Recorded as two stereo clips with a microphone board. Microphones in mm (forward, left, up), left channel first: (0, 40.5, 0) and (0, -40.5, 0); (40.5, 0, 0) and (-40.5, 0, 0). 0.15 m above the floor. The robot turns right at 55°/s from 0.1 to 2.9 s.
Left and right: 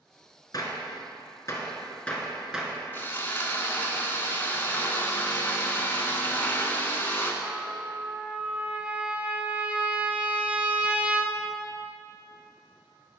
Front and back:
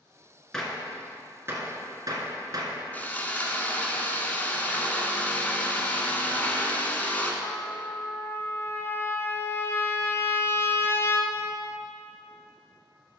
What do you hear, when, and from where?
0.5 s a gunshot: 80° left, 1.2 m; by 2.8 s 155° right, 1.2 m
2.9 s sawing: 50° left, 0.9 m
7.4 s a trumpet: 35° right, 0.7 m